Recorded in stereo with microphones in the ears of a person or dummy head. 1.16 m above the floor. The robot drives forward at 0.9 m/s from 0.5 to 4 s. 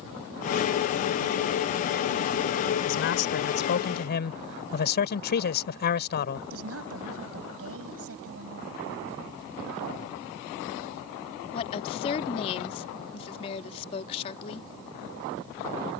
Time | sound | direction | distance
2.9 | a man speaking | 65° left (ahead or behind) | ?
6.5 | a woman speaking | 75° right (ahead or behind) | ?
11.5 | a woman speaking | 35° left (ahead or behind) | ?